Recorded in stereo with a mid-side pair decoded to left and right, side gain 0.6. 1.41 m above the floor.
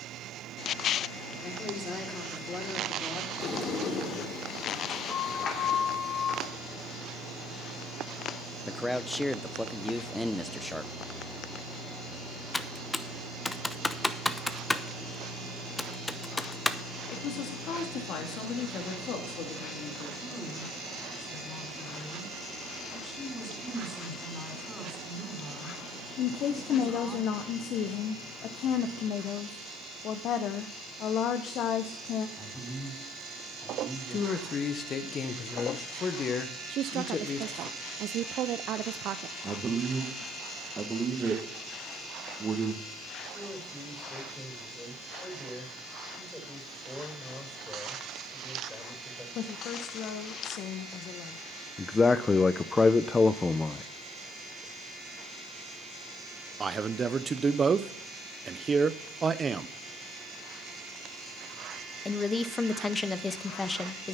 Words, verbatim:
Echoing Zycon, the blood of the blood. The crowd cheered the plucky youth and Mister Sharp. It was a surprise to find so many clever folks living in the country. She was innocent when I first knew her. In case tomatoes are not in season, a can of tomatoes, or better, a large-sized can. Two or three state game preserves for deer. She struck up his pistol as he pulled it out of his pocket. I believe, I believe it would have. Two or three state game preserves for deer. At least four miles square. With the first row same as a light. Exactly like a private telephone line. I have endeavored to do both, and here I am. In relief from the tension of his confession, his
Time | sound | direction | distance
1.4 | a woman speaking | 40° left | 3.5 m
3.4 | a sliding door | 50° left | 2.5 m
8.7 | a man speaking | 10° left | 0.5 m
12.5 | typing on a keyboard | 15° left | 0.8 m
17.1 | a woman speaking | 60° left | 2 m
20.2 | a woman speaking | 15° left | 5 m
26.2 | a woman speaking | 60° left | 0.8 m
32.4 | a man speaking | 15° left | 5 m
34.1 | a man speaking | 45° left | 1.1 m
36.7 | a woman speaking | 55° right | 0.5 m
39.4 | a man speaking | 25° right | 1.8 m
43.3 | a man speaking | 15° left | 4.5 m
49.4 | a woman speaking | 60° left | 0.9 m
51.8 | a man speaking | 25° left | 0.6 m
56.6 | a man speaking | 25° right | 0.6 m
62.0 | a woman speaking | 25° left | 0.6 m